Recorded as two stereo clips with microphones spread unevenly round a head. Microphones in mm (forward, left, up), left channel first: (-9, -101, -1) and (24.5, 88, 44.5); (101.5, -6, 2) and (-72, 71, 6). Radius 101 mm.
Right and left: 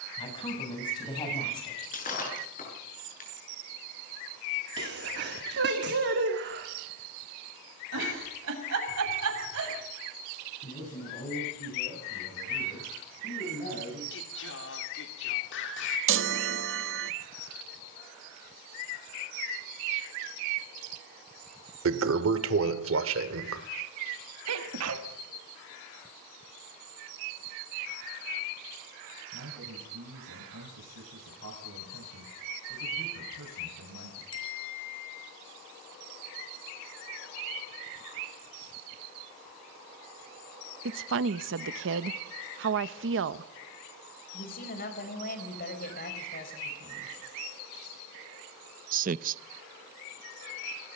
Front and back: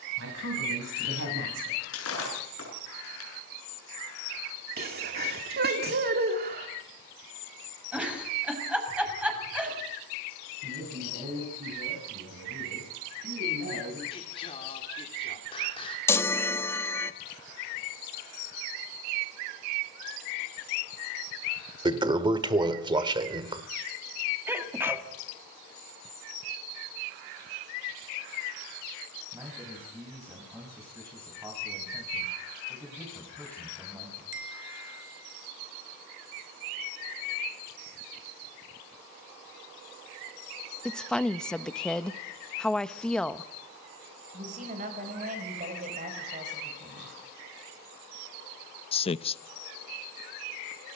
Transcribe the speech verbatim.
My compliments to the headmaster. I did it! Listen, old Peter, whoever it is, you know. Good job, good job. The Gerber toilet flushing. Michael had ease and unsuspicious of hostile intentions was a different person from Michael. It's funny, said the kid, how I feel. You've seen enough anyway, and you better get back as fast as you can. Six.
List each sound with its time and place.
0.2 s a woman speaking: 170° right, 8 m
1.8 s breaking glass: 50° right, 7.5 m
4.8 s a sneeze: 120° left, 2.5 m
7.9 s a giggle: 70° left, 6.5 m
10.6 s a man speaking: 160° right, 9 m
14.1 s singing: 90° right, 3 m
16.1 s a chime: 55° left, 1.2 m
21.9 s a toilet flushing: 90° left, 1.2 m
24.5 s a sneeze: 80° left, 2.5 m
29.3 s a man speaking: 80° left, 5.5 m
34.3 s a bell: 165° right, 4.5 m
40.9 s a woman speaking: 60° left, 0.9 m
44.3 s a woman speaking: 145° right, 4 m
48.9 s a man speaking: 30° left, 0.5 m